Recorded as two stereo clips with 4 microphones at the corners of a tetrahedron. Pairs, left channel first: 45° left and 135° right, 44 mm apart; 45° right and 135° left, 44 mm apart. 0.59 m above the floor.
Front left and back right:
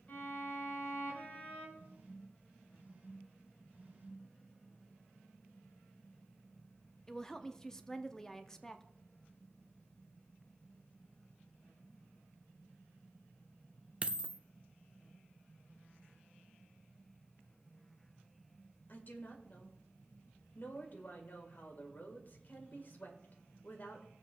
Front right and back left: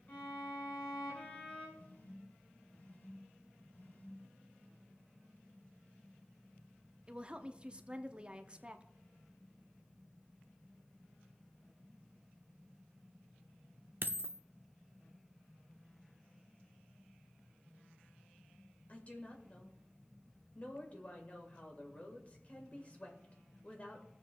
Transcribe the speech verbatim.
It will help me through splendidly, I expect. I do not know, nor do I know how the roads can be swept without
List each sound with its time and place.
0.1 s a violin: 5° right, 6 m
1.8 s a phone buzzing: 80° right, 5 m
7.1 s a woman speaking: 105° left, 0.6 m
14.0 s a dropped coin: 160° left, 0.6 m
18.9 s a woman speaking: 10° left, 1.9 m